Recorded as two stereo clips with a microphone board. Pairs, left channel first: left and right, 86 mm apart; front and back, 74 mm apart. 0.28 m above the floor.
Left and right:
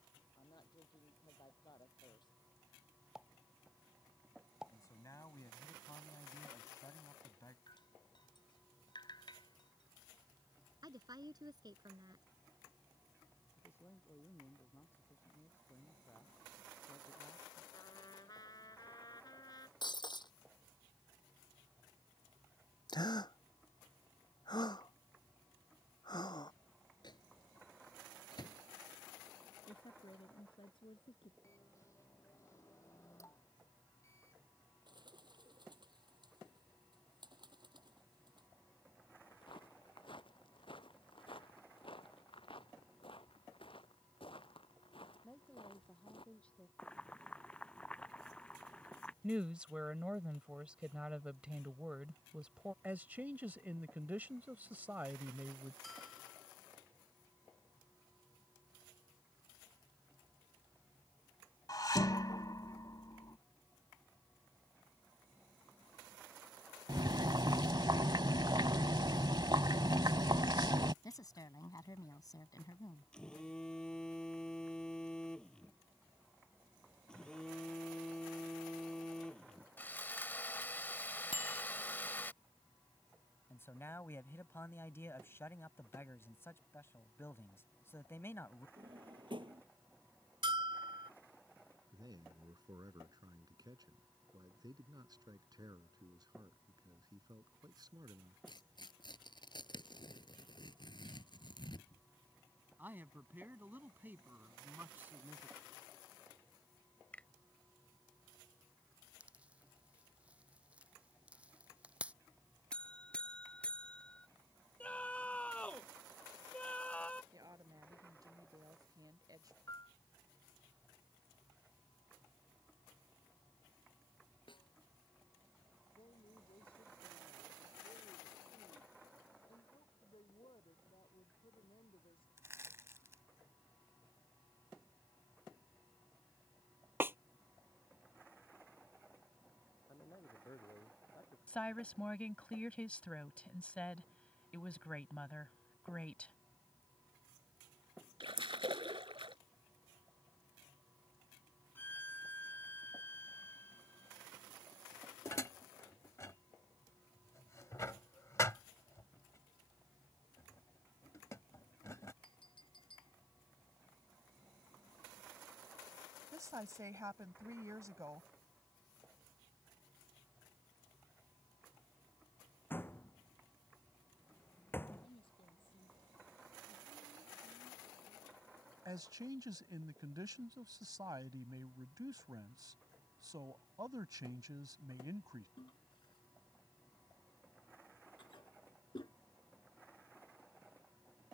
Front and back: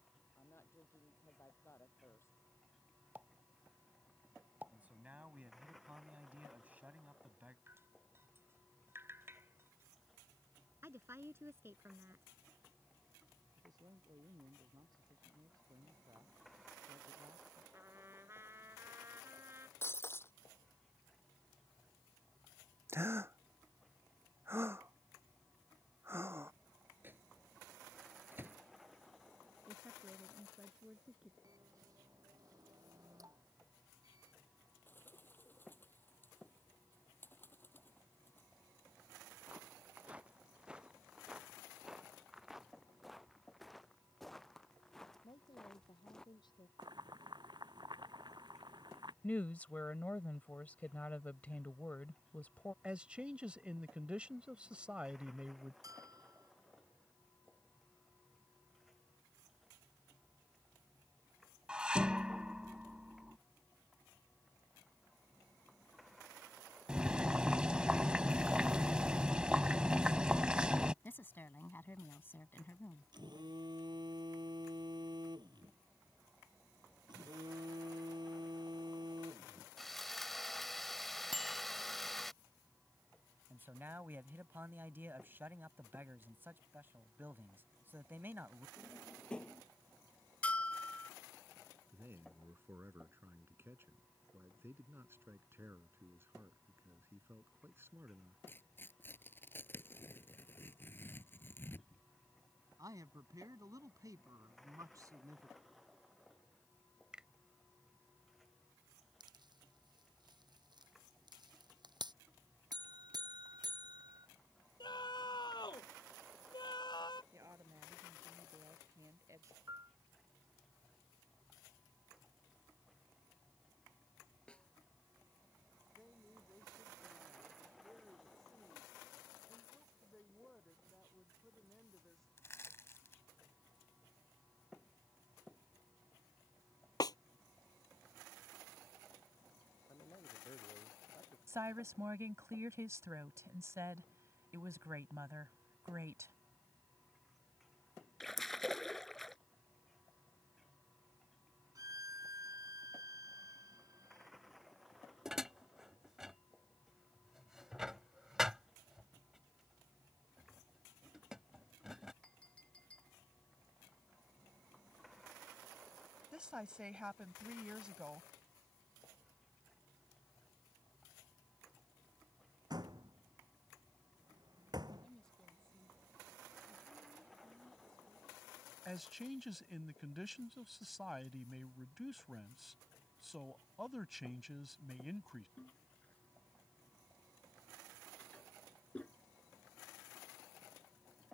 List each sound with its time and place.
0.3 s a woman speaking: 55° left
3.1 s a pop: 165° right
4.7 s a man speaking: 120° left
7.7 s dripping: 125° left
10.8 s a woman speaking: 125° right
13.6 s a man speaking: 155° left
17.7 s a trumpet: 125° left
19.8 s breaking glass: 60° left
22.9 s a gasp: 125° left
27.0 s a microwave: 120° left
29.7 s a woman speaking: 105° left
31.4 s a microwave: 145° left
34.9 s a bird: 60° right
39.2 s footsteps: 115° left; by 46.2 s 85° left
45.2 s a woman speaking: 15° left
46.8 s boiling: 170° left
49.2 s a woman speaking: 30° right
52.8 s a man speaking: 130° right
55.8 s a bell: 175° left
61.7 s dishes clattering: 110° left
66.9 s boiling: 105° right
71.0 s a woman speaking: 60° left
73.1 s a phone buzzing: 170° left
79.8 s sawing: 85° left
81.3 s a bicycle bell: 95° left
83.5 s a man speaking: 135° left
88.8 s a drawer: 75° right
90.4 s a bell: 70° right
91.9 s a man speaking: 125° right
98.5 s tearing paper: 60° left
102.8 s a man speaking: 155° right
107.1 s a finger snap: 130° left
109.2 s a pop: 165° right
112.7 s a buzzer: 170° left
114.8 s a scream: 15° left
117.3 s a woman speaking: 135° right
119.7 s a piano: 140° left
124.5 s a snare drum: 75° left
125.9 s a woman speaking: 85° left
132.4 s crushing: 40° right
137.0 s a snare drum: 25° right
139.9 s a man speaking: 40° left
141.5 s a woman speaking: 160° left
148.2 s a splash: 85° right
151.8 s a violin: 155° left
155.2 s dishes clattering: 105° left
162.2 s a clink: 75° left
166.3 s a woman speaking: 110° right
172.7 s a door slam: 155° left
175.0 s a woman speaking: 80° left
178.8 s a man speaking: 90° right
185.6 s a toilet flushing: 70° left